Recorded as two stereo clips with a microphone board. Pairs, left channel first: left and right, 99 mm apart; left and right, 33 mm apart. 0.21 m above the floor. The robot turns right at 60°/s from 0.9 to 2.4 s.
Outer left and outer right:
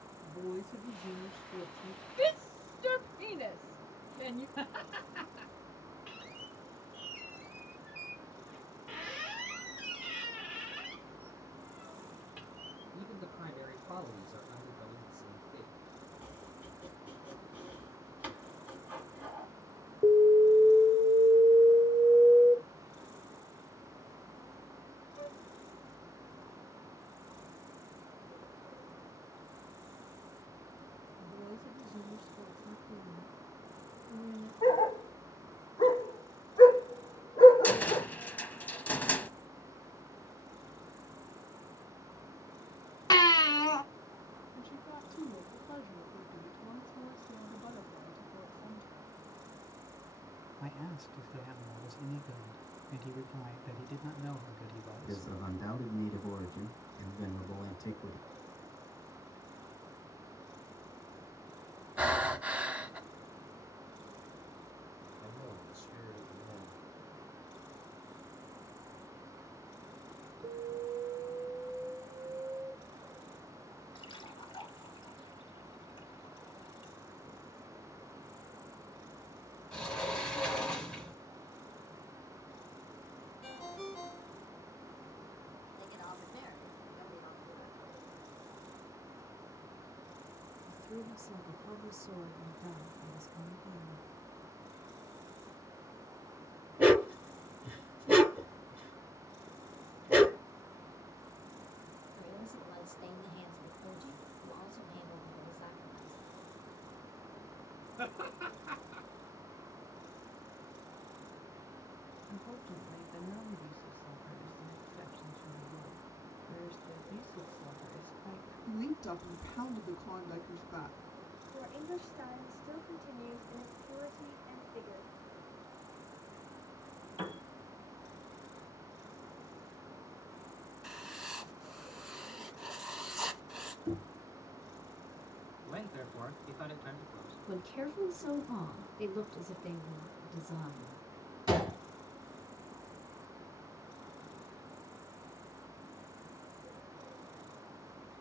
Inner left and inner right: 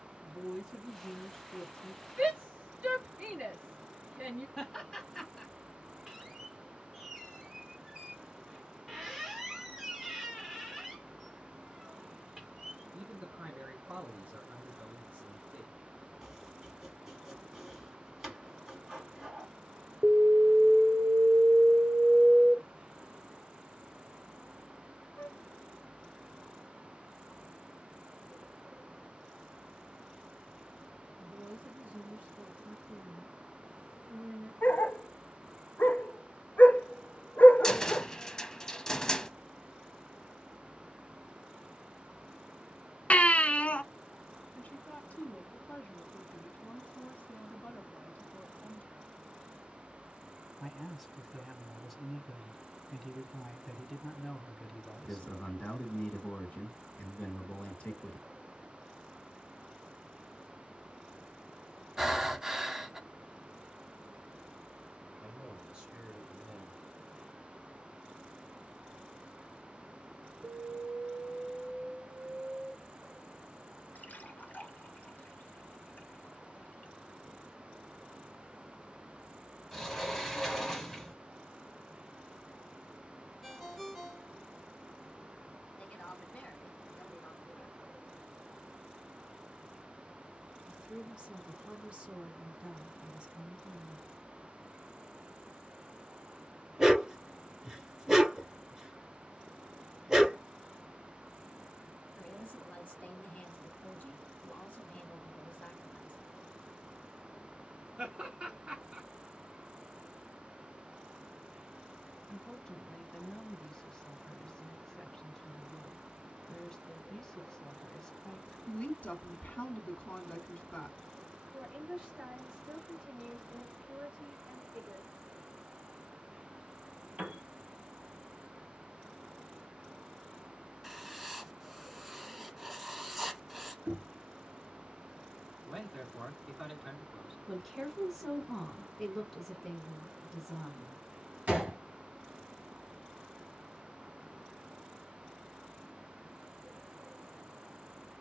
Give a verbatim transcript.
Boys of the junior school team. Mister Penis! Can you... Even the primary colonies are undergoing the same fate. I asked if the animal was any good, and he replied that he did not know how good he was. It's of undoubted native origin and venerable antiquity. I know the spirit of the man. He threw himself upon his sword and died by his own hand. Her innocent blood stained the hands of the clergy, who also handled the holy sacraments. Unfortunately, the non-abusive slaughter is an exception to the rule, whereas the abusive slaughter is quite... He leaped up and pounded the Klondikers back. For English style still continues in its purity and vigor. When, therefore, he thought it time to close. When carefully sewed on, they looked as if they were a design.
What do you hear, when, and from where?
0.2 s a woman speaking: 10° right, 1.4 m; by 2.1 s 60° left, 1.4 m
2.2 s a shout: 55° right (ahead or behind), 3 m; by 4.5 s 45° right (ahead or behind), 3 m
4.6 s laughter: 15° left (ahead or behind), 1.5 m
6.1 s a squeak: 10° right (ahead or behind), 1.8 m
12.9 s a man speaking: 45° right (ahead or behind), 2.5 m
16.2 s chopping: 15° right (ahead or behind), 1.9 m
20.0 s an alarm: 35° right (ahead or behind), 3.5 m
25.2 s a flute: 75° left (ahead or behind), 0.7 m
31.2 s a woman speaking: 50° right (ahead or behind), 3 m
34.6 s a dog barking: 50° left (ahead or behind), 1.2 m
37.6 s a cupboard door: 15° left (ahead or behind), 0.6 m
43.1 s a baby crying: 45° left (ahead or behind), 0.7 m
44.5 s a woman speaking: 50° left (ahead or behind), 2 m
50.6 s a man speaking: centre (ahead or behind), 1.1 m
55.0 s a man speaking: 40° left (ahead or behind), 2 m
62.0 s breathing: 15° right (ahead or behind), 0.8 m
65.2 s a man speaking: 30° right (ahead or behind), 4 m
70.4 s an alarm: 35° right (ahead or behind), 3.5 m
74.0 s a splash: 55° left (ahead or behind), 2 m
79.7 s a sliding door: 5° left (ahead or behind), 2 m
83.4 s a ringtone: 5° right (ahead or behind), 2.0 m
85.8 s a woman speaking: 50° left (ahead or behind), 2.0 m
90.7 s a woman speaking: 30° right (ahead or behind), 2 m
96.8 s a dog barking: 20° right (ahead or behind), 2.5 m
102.2 s a woman speaking: 50° left (ahead or behind), 1.9 m
108.0 s laughter: 30° right (ahead or behind), 2.5 m
112.3 s a woman speaking: 20° left (ahead or behind), 1.2 m
118.7 s a woman speaking: 40° left (ahead or behind), 2.0 m
121.5 s a woman speaking: 35° right (ahead or behind), 4 m
127.2 s a piano: 55° right (ahead or behind), 2.5 m
130.8 s writing: 5° right (ahead or behind), 0.9 m
133.8 s knocking: 60° right (ahead or behind), 1.6 m
135.7 s a man speaking: 15° right (ahead or behind), 2 m
137.5 s a woman speaking: centre (ahead or behind), 1.8 m
141.5 s a gunshot: 45° right (ahead or behind), 3 m